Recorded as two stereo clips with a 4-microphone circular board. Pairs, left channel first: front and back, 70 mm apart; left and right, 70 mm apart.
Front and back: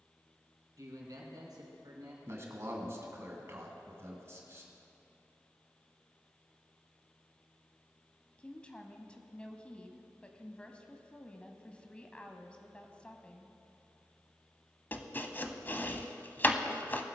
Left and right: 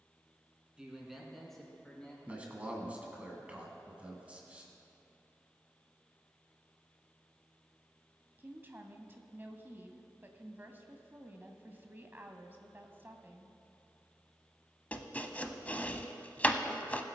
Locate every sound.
0.8 s a man speaking: 165° right, 2.5 m; by 2.2 s 165° left, 3.5 m
2.3 s a man speaking: 155° right, 2.0 m
8.4 s a woman speaking: 60° right, 1.1 m
14.9 s chopping: 35° left, 0.7 m